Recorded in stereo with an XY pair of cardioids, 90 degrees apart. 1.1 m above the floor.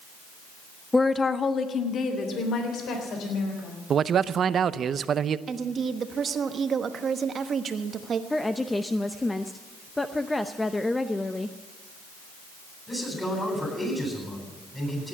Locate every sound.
0.9 s a woman speaking: 15° left, 0.9 m; by 3.8 s 80° left, 5 m
3.9 s a man speaking: 60° right, 0.6 m
5.5 s a woman speaking: 55° right, 1.1 m
8.3 s a woman speaking: 15° left, 0.7 m
12.9 s a man speaking: 15° left, 10 m